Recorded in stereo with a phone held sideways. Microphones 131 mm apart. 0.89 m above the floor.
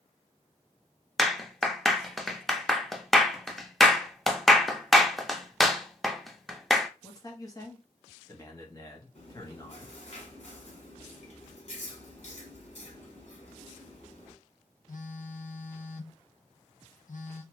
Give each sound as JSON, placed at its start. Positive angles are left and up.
{"t": 1.2, "sound": "a clap", "side_deg": 0, "distance_m": 0.6}
{"t": 7.0, "sound": "a man speaking", "side_deg": 30, "distance_m": 1.1}
{"t": 9.2, "sound": "chewing", "side_deg": 60, "distance_m": 1.5}
{"t": 14.9, "sound": "a phone buzzing", "side_deg": 75, "distance_m": 0.6}